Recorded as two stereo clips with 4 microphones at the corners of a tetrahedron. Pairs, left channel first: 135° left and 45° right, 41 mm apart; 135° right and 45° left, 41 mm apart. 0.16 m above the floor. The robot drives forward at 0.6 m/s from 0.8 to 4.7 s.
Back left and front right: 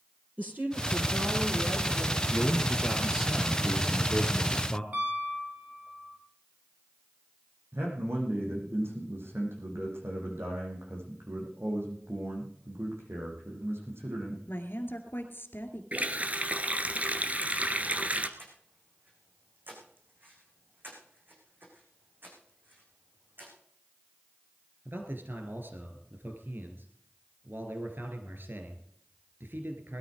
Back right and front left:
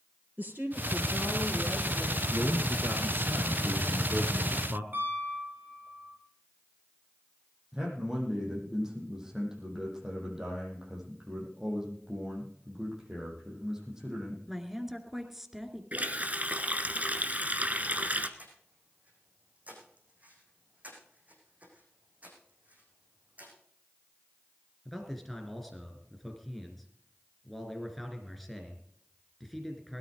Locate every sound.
0.4 s a woman speaking: straight ahead, 4.5 m
2.3 s a man speaking: 30° left, 3 m; by 4.8 s 55° left, 2 m
4.9 s a piano: 5° left, 4.5 m
7.7 s a man speaking: 30° right, 7 m
14.5 s a woman speaking: 130° left, 2.5 m
15.9 s a running tap: 5° left, 1.4 m
18.4 s breathing: 5° right, 5.5 m
24.9 s a man speaking: 50° right, 2.5 m